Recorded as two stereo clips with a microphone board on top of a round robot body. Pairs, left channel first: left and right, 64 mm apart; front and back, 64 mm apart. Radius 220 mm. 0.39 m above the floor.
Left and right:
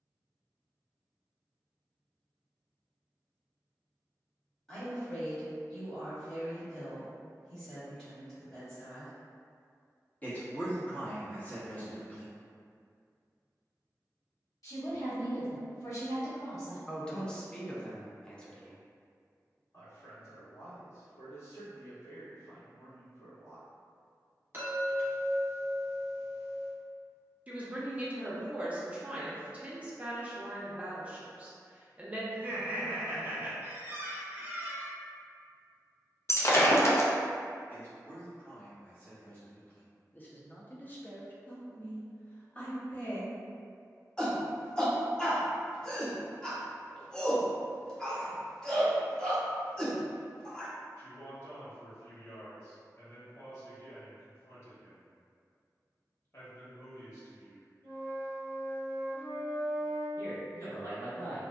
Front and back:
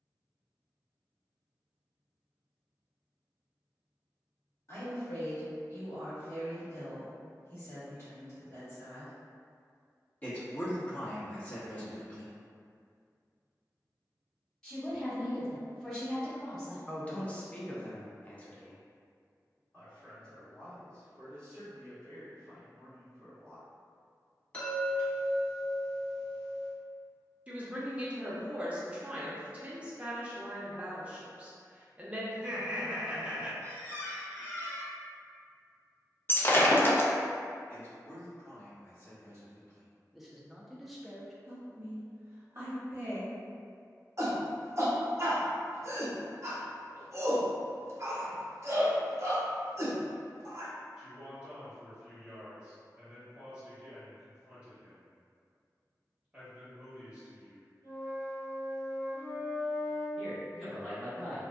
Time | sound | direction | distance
4.7 | a woman speaking | 15° left | 1.7 m
10.2 | a man speaking | 40° left | 1.4 m
14.6 | a woman speaking | 80° left | 1.7 m
16.9 | a man speaking | 35° left | 0.8 m
19.7 | a man speaking | 65° left | 1.8 m
24.5 | a chime | 55° right | 1.3 m
27.5 | a woman speaking | 135° right | 0.8 m
32.3 | laughter | 115° right | 0.9 m
33.6 | a squeak | 50° right | 0.9 m
36.3 | breaking glass | 50° left | 0.6 m
37.7 | a man speaking | 40° left | 1.7 m
40.1 | a man speaking | 90° left | 0.8 m
41.5 | a woman speaking | 145° left | 1.1 m
44.2 | a shout | 165° left | 1.1 m
51.0 | a man speaking | 115° left | 1.3 m
57.8 | a flute | 35° left | 1.3 m
60.2 | a man speaking | 85° left | 1.6 m